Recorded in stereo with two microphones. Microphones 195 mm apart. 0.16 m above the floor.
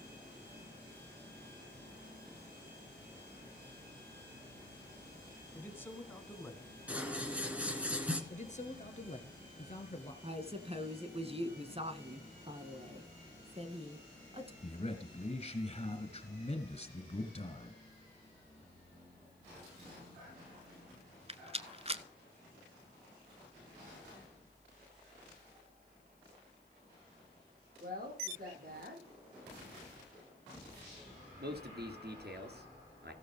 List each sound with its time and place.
5.5 s a man speaking: 10° left (ahead or behind), 1.8 m
6.9 s scissors: 5° right (ahead or behind), 2 m
8.3 s a man speaking: 35° left (ahead or behind), 2 m
10.2 s a woman speaking: 30° right (ahead or behind), 1.8 m
14.6 s a man speaking: 30° left (ahead or behind), 2.5 m
21.3 s a rattle: 30° right (ahead or behind), 0.8 m
27.8 s a woman speaking: 50° right (ahead or behind), 8 m
31.4 s a man speaking: 55° right (ahead or behind), 2.5 m